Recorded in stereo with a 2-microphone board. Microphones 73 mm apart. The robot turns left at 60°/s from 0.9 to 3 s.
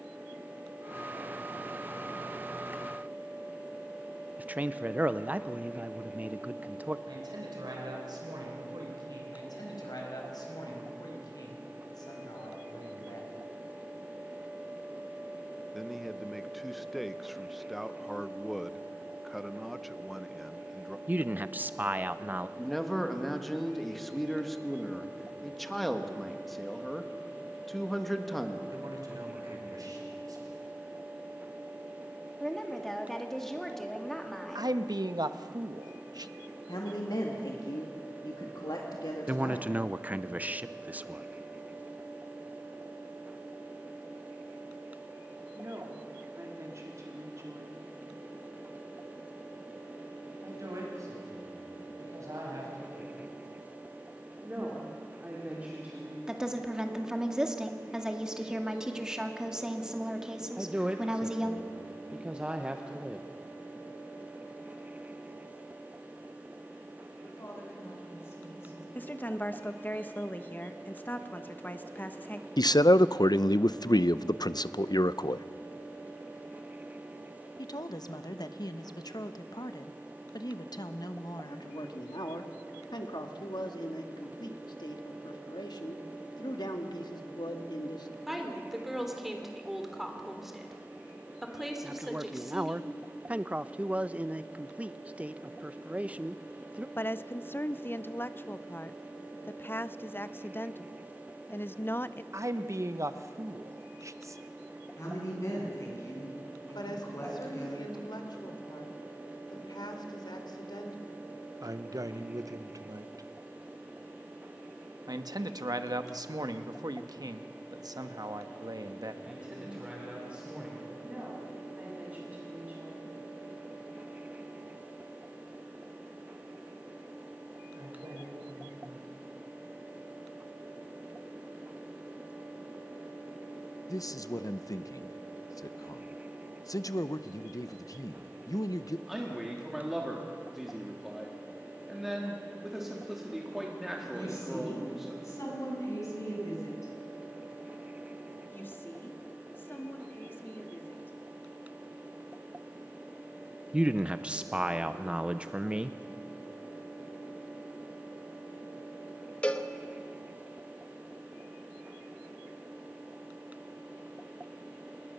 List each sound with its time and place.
4.4 s a man speaking: 25° right (ahead or behind), 0.7 m
7.1 s a man speaking: 80° right, 3.5 m
9.3 s a man speaking: 65° left (ahead or behind), 5.5 m
15.7 s a man speaking: centre (ahead or behind), 0.8 m
21.1 s a man speaking: 25° right (ahead or behind), 0.6 m
22.6 s a man speaking: centre (ahead or behind), 1.6 m
28.7 s a man speaking: 60° right (ahead or behind), 5.5 m
32.4 s a woman speaking: 5° left (ahead or behind), 2.5 m
34.5 s a man speaking: 65° right (ahead or behind), 0.9 m
36.7 s a woman speaking: 70° left (ahead or behind), 2.0 m
39.3 s a man speaking: 20° right (ahead or behind), 0.6 m
45.6 s a woman speaking: 45° right (ahead or behind), 2 m
50.4 s a man speaking: 50° right (ahead or behind), 8 m
54.4 s a woman speaking: 20° right (ahead or behind), 3 m
56.3 s a woman speaking: 10° right (ahead or behind), 2 m
60.6 s a man speaking: 15° right (ahead or behind), 1.0 m
67.2 s a woman speaking: 35° left (ahead or behind), 5.5 m
69.0 s a woman speaking: 25° left (ahead or behind), 1.2 m
72.6 s a man speaking: 70° left (ahead or behind), 0.6 m
77.6 s a woman speaking: 65° left (ahead or behind), 1.1 m
81.5 s a man speaking: 85° left, 1.9 m
88.3 s a woman speaking: 5° right (ahead or behind), 3 m
91.8 s a man speaking: 20° right (ahead or behind), 0.6 m
97.0 s a woman speaking: 30° left (ahead or behind), 0.6 m
102.3 s a man speaking: 45° right (ahead or behind), 1.0 m
105.0 s a woman speaking: 45° left (ahead or behind), 9 m
106.8 s a woman speaking: 90° left, 3 m
111.6 s a man speaking: 55° right (ahead or behind), 0.9 m
115.1 s a man speaking: 65° right (ahead or behind), 1.2 m
119.2 s a man speaking: 15° right (ahead or behind), 3.5 m
121.0 s a woman speaking: 25° right (ahead or behind), 6.5 m
127.8 s a man speaking: 70° right (ahead or behind), 3.5 m
133.9 s a man speaking: 55° left (ahead or behind), 0.7 m
139.1 s a man speaking: 5° right (ahead or behind), 2.0 m
144.1 s a woman speaking: 45° left (ahead or behind), 7.5 m
148.5 s a woman speaking: 30° left (ahead or behind), 2 m
153.7 s a man speaking: 15° right (ahead or behind), 0.5 m
159.4 s a cowbell: 15° left (ahead or behind), 1.1 m